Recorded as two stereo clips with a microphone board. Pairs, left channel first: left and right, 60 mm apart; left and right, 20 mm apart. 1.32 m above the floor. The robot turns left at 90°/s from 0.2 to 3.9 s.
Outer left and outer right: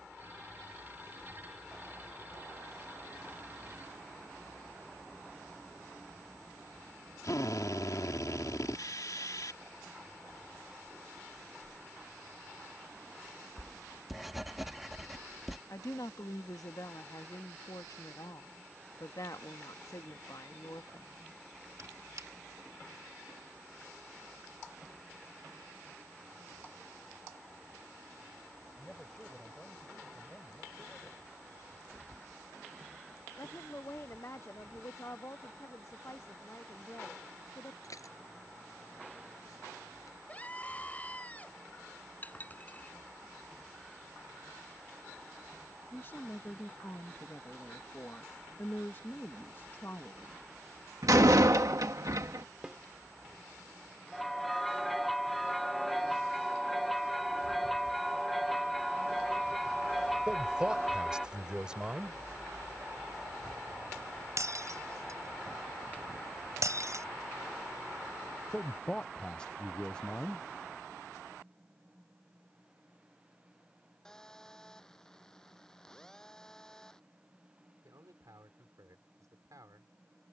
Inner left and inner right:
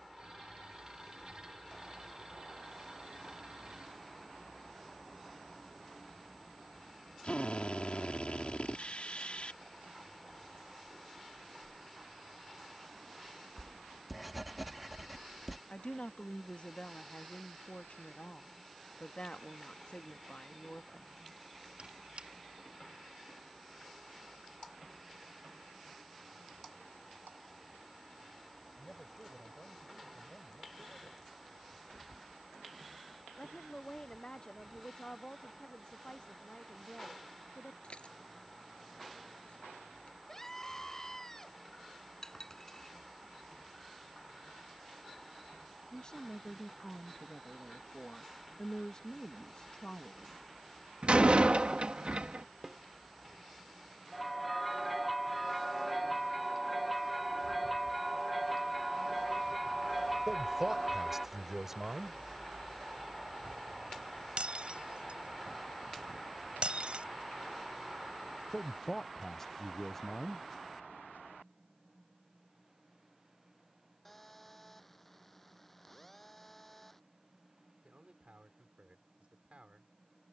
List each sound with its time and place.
7.2 s a drill: 75° left (ahead or behind)
13.6 s writing: centre (ahead or behind)
15.7 s a woman speaking: 80° left
21.8 s a squeak: 60° right (ahead or behind)
28.8 s a man speaking: 10° left (ahead or behind)
33.4 s a woman speaking: 50° left (ahead or behind)
37.8 s dishes clattering: 65° left (ahead or behind)
40.3 s a scream: 25° left (ahead or behind)
42.2 s dishes clattering: 30° left (ahead or behind)
45.9 s a woman speaking: 40° left (ahead or behind)
51.0 s a door slam: 70° right (ahead or behind)
52.6 s a snare drum: 15° right (ahead or behind)
54.1 s a bell: centre (ahead or behind)
60.3 s a man speaking: 15° right (ahead or behind)
64.4 s breaking glass: 60° right (ahead or behind)
68.5 s a man speaking: 15° left (ahead or behind)
74.0 s a phone buzzing: 10° left (ahead or behind)
77.8 s a man speaking: 75° right (ahead or behind)